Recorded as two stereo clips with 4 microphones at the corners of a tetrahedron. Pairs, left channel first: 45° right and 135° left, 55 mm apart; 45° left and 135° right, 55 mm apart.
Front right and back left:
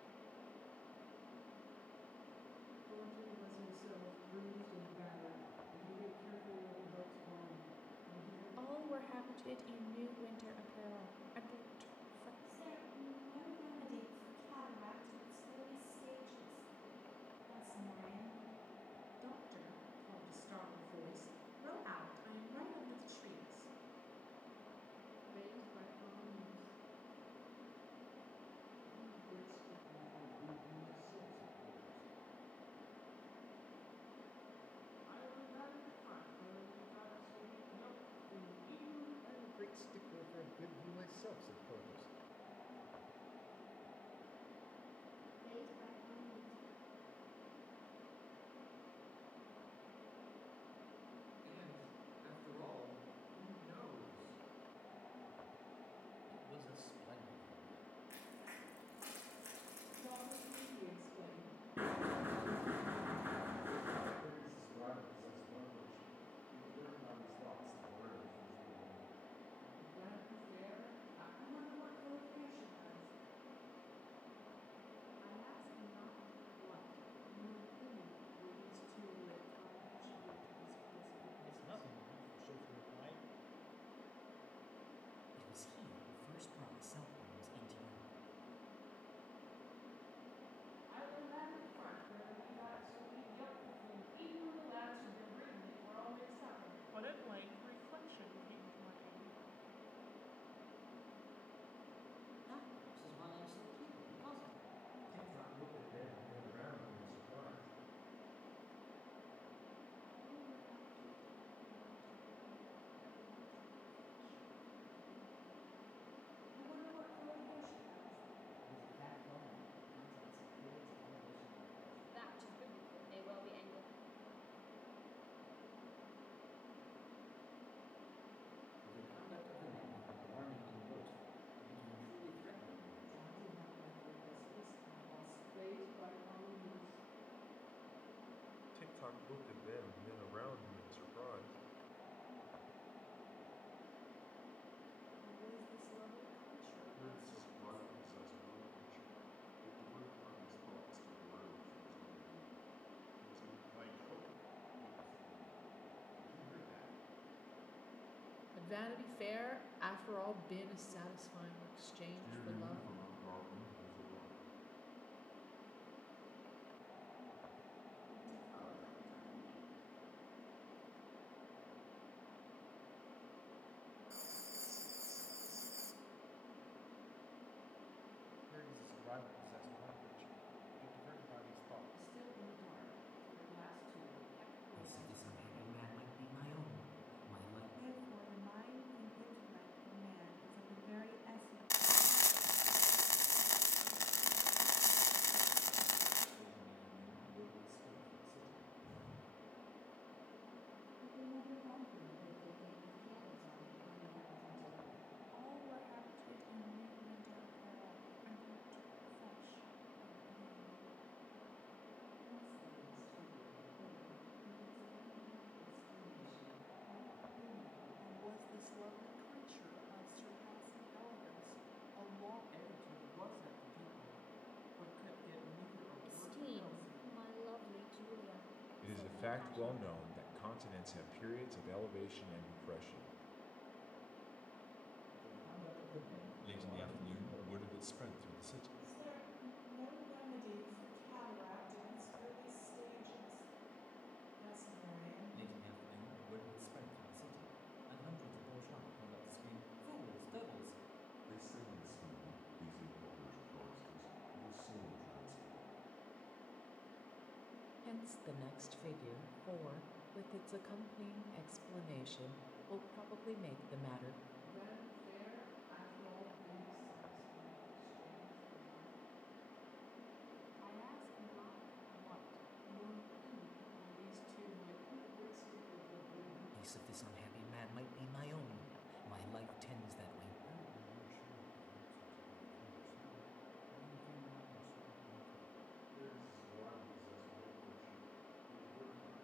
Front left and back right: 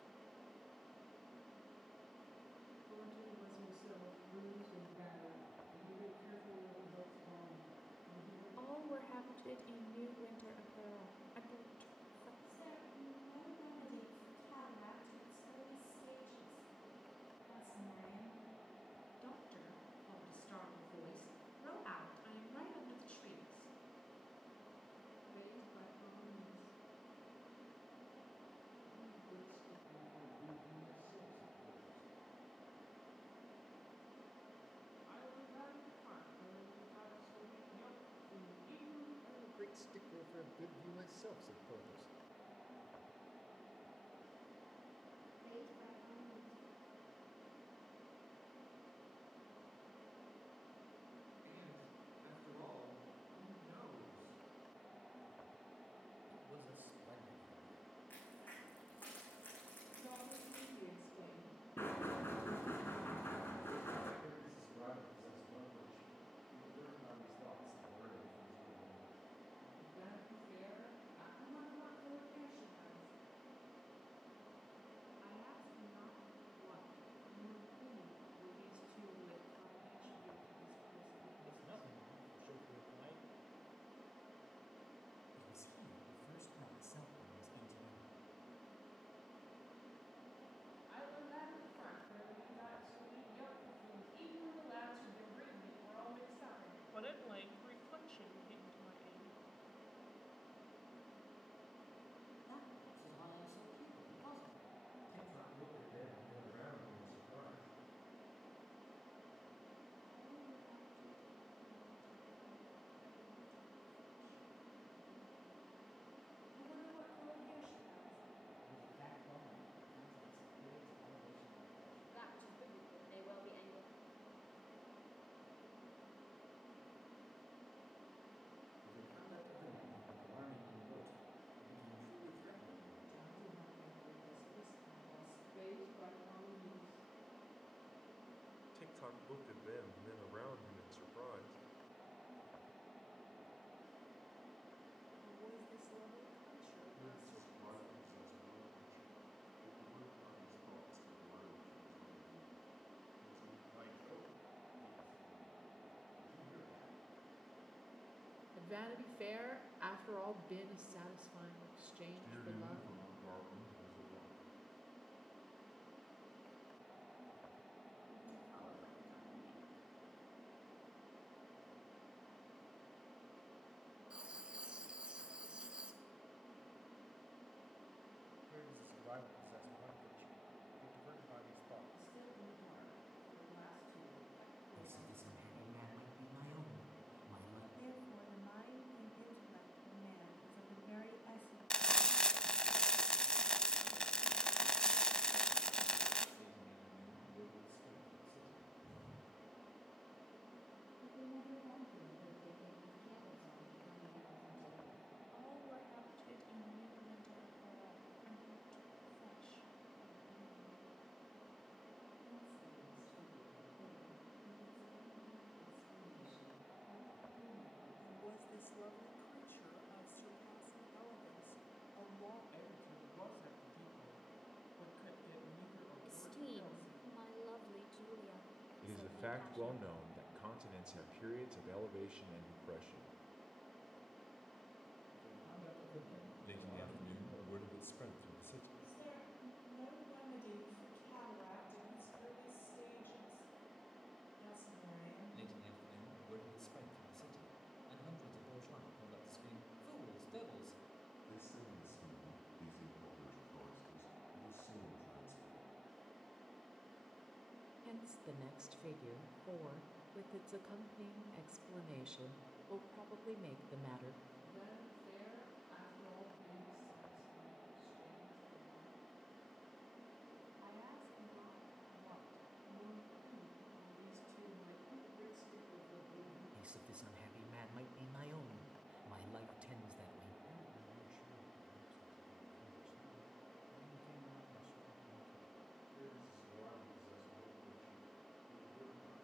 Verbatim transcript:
Thornton was himself bruised and battered, and he went carefully over Buck's body. All were habited in new winter apparel. About Sir, what a remedy for cataract in its early stages. That's Marion. Doctor, called a startled voice, row out. I am right under the trees. Raised by arms. Great stickler for a good view myself, said Porthos. Raised by armies. And, after all, who knows? It was a splendid Charles, he exclaimed. This is rather possessed language. He learned on his thoughts and words. But at length, reflection came to my aid. That perhaps is why I'm so cute and puzzled. Can't not look at them and around in surprise. I wonder what color hair she has. With that color, that's the purest elevation. That may well be Anglican. The conduct of the men alarming on the boat became truly threatening. John did not know what this was raised by armies. Tick-Tock looked at them and then around him in surprise. What is this lovely creature? That's just why he says lovely creature. It diverted from his thoughts to the word of his own meaning. It was like hope. Had Vanity Fair, after all, been a satisfying exchange for love? Here is his arrival possessed language. He diverted by these thoughts. Still in the dark, the last two kept this dissipating man might be my own. My life. Therefore, the mind and intellect of man is of the very essence. All were habited in new winter apparel and looked fresh was this lovely creature of surpassing elegance, a long attitude was at the people, but could get neither a word. Esteem, my lovely Julia. It is a fact well known that continents have periods of elevation and depression. Late in the afternoon, word of it spread through the city. Is there no remedy for cataract in its early stages? Yes, Marion. Late in the afternoon, word of it spread through the city. And hundreds of bourgeois pulled up the screen. Fools, devils! They say in Spain, these importers of foresters, the soul transport. Hence the next figure, four, with its accompanying explanation, will probably make the matter. Then fair, after all things, I ask not what, nor who, these two might be. Piece of this unhappy man might be my own. My life tends that way.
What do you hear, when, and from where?
2.9 s a woman speaking: 140° left, 3.5 m; by 8.5 s 135° right, 3.5 m
8.6 s a woman speaking: 55° left, 1.0 m
12.4 s a woman speaking: 90° left, 3 m
19.2 s a woman speaking: 115° left, 3.5 m
25.3 s a woman speaking: 70° left, 4 m
28.9 s a man speaking: 110° left, 8 m
35.1 s a woman speaking: 40° right, 3 m
39.2 s a man speaking: 50° right, 0.9 m
45.4 s a woman speaking: 90° right, 3.5 m
51.4 s a man speaking: 175° right, 4 m
56.3 s a man speaking: 170° right, 1.9 m
58.1 s a crack: 105° left, 7 m
60.0 s a woman speaking: 95° left, 7 m
61.8 s knocking: 85° left, 3 m
64.2 s a man speaking: 155° left, 5.5 m
69.8 s a woman speaking: 130° left, 8.5 m
71.4 s a woman speaking: 145° left, 5 m
75.2 s a woman speaking: 70° right, 3 m
81.5 s a man speaking: 160° right, 1.1 m
85.4 s a man speaking: 45° left, 2.0 m
90.9 s a woman speaking: 130° left, 2.5 m
96.9 s a woman speaking: 120° left, 1.6 m
102.5 s a man speaking: 55° left, 4 m
105.1 s a man speaking: 85° left, 6 m
110.1 s a woman speaking: 165° right, 3.5 m
116.5 s a woman speaking: 140° left, 8.5 m
118.7 s a man speaking: 20° right, 2 m
122.1 s a woman speaking: 55° left, 1.3 m
128.8 s a man speaking: 105° right, 4.5 m
133.1 s a woman speaking: 90° left, 6 m
135.5 s a woman speaking: 110° left, 8.5 m
138.8 s a man speaking: 35° right, 1.1 m
145.2 s a woman speaking: 80° right, 1.3 m
147.0 s a man speaking: 125° right, 3 m
153.7 s a man speaking: straight behind, 2.0 m
158.6 s a woman speaking: 125° right, 0.9 m
162.2 s a man speaking: 50° right, 1.7 m
168.1 s a woman speaking: 75° right, 4 m
174.1 s writing: 155° left, 0.9 m
178.5 s a man speaking: 175° right, 1.6 m
181.9 s a woman speaking: 35° left, 2.5 m
184.8 s a man speaking: 95° right, 2.5 m
187.8 s a woman speaking: 85° left, 2.5 m
191.7 s frying: 30° right, 0.6 m
196.4 s a man speaking: 110° left, 5.5 m
198.8 s a thud: 125° left, 6 m
201.0 s a woman speaking: 110° left, 9.5 m
205.3 s a woman speaking: 115° left, 1.8 m
212.2 s a woman speaking: 155° left, 6 m
218.0 s a woman speaking: 75° left, 1.3 m
222.5 s a woman speaking: 90° left, 1.8 m
226.1 s a woman speaking: 115° left, 1.0 m
228.8 s a man speaking: 110° right, 0.8 m
235.1 s a man speaking: 135° left, 7.5 m
236.4 s a man speaking: 30° left, 1.3 m
238.8 s a woman speaking: 95° left, 7.5 m
245.3 s a man speaking: 120° left, 1.9 m
251.3 s a man speaking: 90° left, 3 m
257.9 s a woman speaking: 95° right, 0.8 m
264.4 s a woman speaking: 135° left, 9.5 m
270.6 s a woman speaking: 135° right, 2.5 m
274.8 s a man speaking: 135° left, 7.5 m
276.5 s a man speaking: 130° right, 0.9 m
280.4 s a man speaking: 65° right, 1.4 m
285.9 s a man speaking: 150° left, 7.5 m